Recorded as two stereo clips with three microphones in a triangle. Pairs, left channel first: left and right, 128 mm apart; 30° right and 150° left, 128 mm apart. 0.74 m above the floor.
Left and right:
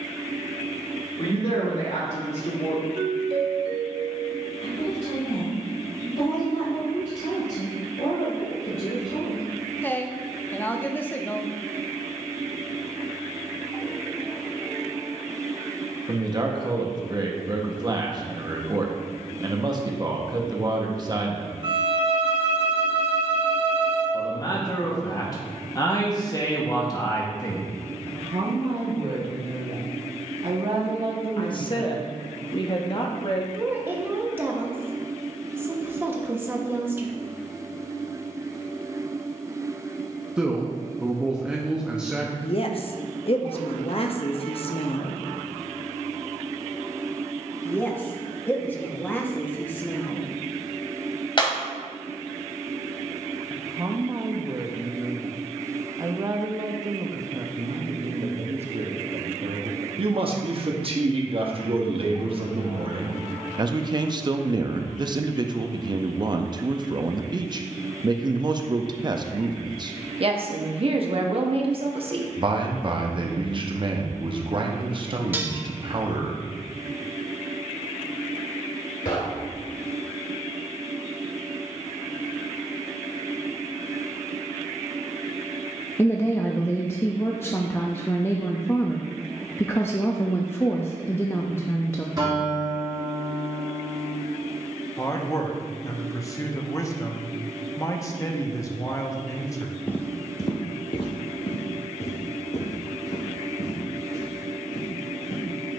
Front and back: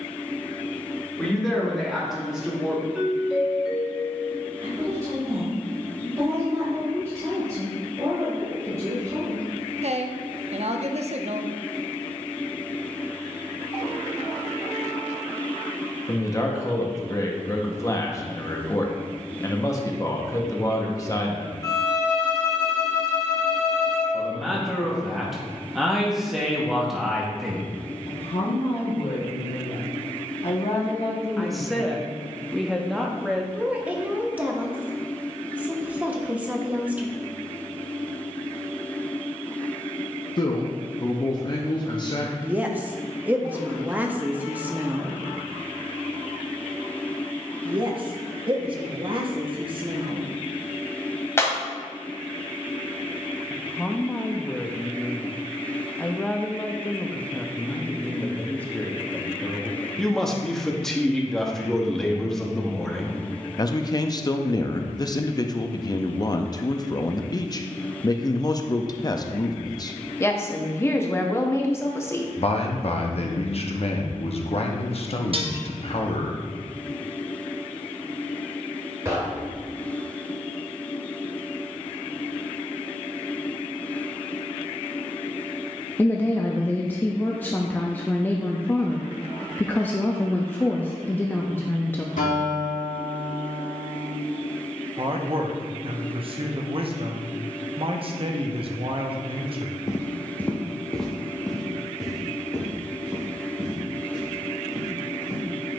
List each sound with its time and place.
1.2 s a woman speaking: 50° left, 2.5 m; by 2.9 s 70° left, 3.5 m
3.0 s a doorbell: 125° right, 1.9 m
4.6 s a woman speaking: 90° left, 2.5 m
9.8 s a woman speaking: 160° left, 0.7 m
16.1 s a man speaking: 70° right, 1.0 m
21.6 s a violin: 75° right, 1.2 m
24.1 s a man speaking: 65° left, 1.1 m
28.1 s a woman speaking: 55° right, 1.3 m
31.4 s a woman speaking: 60° left, 0.8 m
33.5 s a woman speaking: 145° right, 0.9 m
40.4 s a man speaking: 10° right, 0.7 m
42.4 s a woman speaking: 80° left, 0.7 m
47.6 s a woman speaking: 155° left, 1.0 m
51.4 s breaking glass: 40° left, 1.5 m
53.5 s a woman speaking: 95° right, 0.6 m
57.6 s a man speaking: 105° right, 1.0 m
60.0 s a man speaking: 115° right, 1.0 m
63.6 s a man speaking: 65° right, 0.5 m
70.2 s a woman speaking: 95° right, 0.9 m
72.4 s a man speaking: 50° right, 0.9 m
75.3 s dishes clattering: 165° right, 0.6 m
79.0 s knocking: 85° left, 1.8 m
86.0 s a woman speaking: 30° left, 0.5 m
92.2 s a guitar: 30° right, 3 m
95.0 s a man speaking: 145° left, 0.7 m
99.9 s footsteps: 20° left, 0.8 m; by 105.4 s 70° left, 4 m